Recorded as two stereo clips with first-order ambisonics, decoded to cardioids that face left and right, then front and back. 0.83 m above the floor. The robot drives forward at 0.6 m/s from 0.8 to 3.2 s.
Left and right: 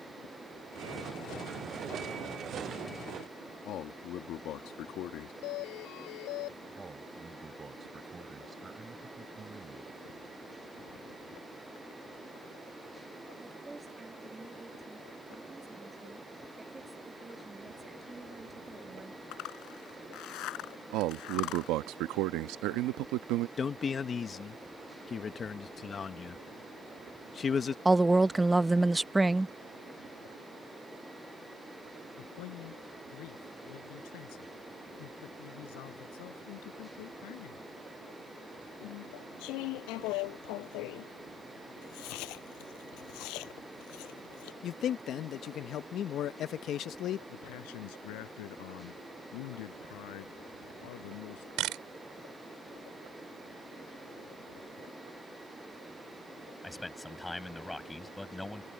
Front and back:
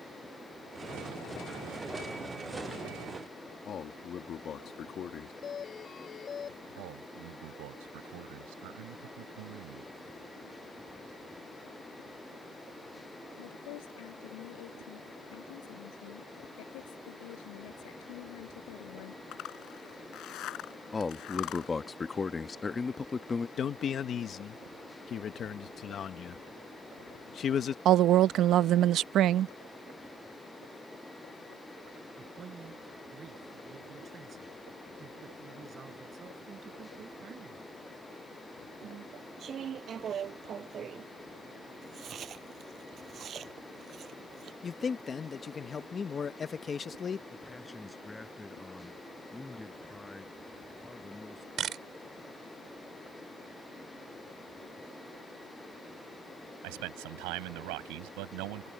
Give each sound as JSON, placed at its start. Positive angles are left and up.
{"t": 3.6, "sound": "a man speaking", "azimuth_deg": 55}
{"t": 5.4, "sound": "a doorbell", "azimuth_deg": 65}
{"t": 6.8, "sound": "a man speaking", "azimuth_deg": -160}
{"t": 13.4, "sound": "a woman speaking", "azimuth_deg": -10}
{"t": 19.3, "sound": "a zipper", "azimuth_deg": 45}
{"t": 20.9, "sound": "a man speaking", "azimuth_deg": -75}
{"t": 23.6, "sound": "a man speaking", "azimuth_deg": 35}
{"t": 27.9, "sound": "a woman speaking", "azimuth_deg": -165}
{"t": 32.2, "sound": "a man speaking", "azimuth_deg": 115}
{"t": 38.8, "sound": "chewing", "azimuth_deg": 120}
{"t": 44.6, "sound": "a man speaking", "azimuth_deg": 60}
{"t": 47.3, "sound": "a man speaking", "azimuth_deg": 80}
{"t": 51.6, "sound": "a camera shutter", "azimuth_deg": -125}
{"t": 56.6, "sound": "a man speaking", "azimuth_deg": 175}